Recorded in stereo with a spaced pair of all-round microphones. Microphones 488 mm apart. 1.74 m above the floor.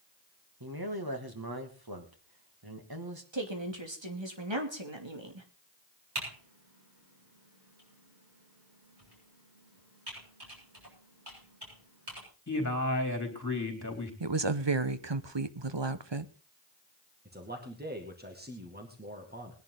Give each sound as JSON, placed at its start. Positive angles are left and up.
{"t": 0.6, "sound": "a man speaking", "side_deg": -45, "distance_m": 2.5}
{"t": 3.3, "sound": "a woman speaking", "side_deg": -65, "distance_m": 3.0}
{"t": 6.2, "sound": "typing on a keyboard", "side_deg": -55, "distance_m": 7.0}
{"t": 12.5, "sound": "a man speaking", "side_deg": 35, "distance_m": 3.5}
{"t": 14.2, "sound": "a woman speaking", "side_deg": -60, "distance_m": 1.0}
{"t": 17.2, "sound": "a man speaking", "side_deg": -20, "distance_m": 2.0}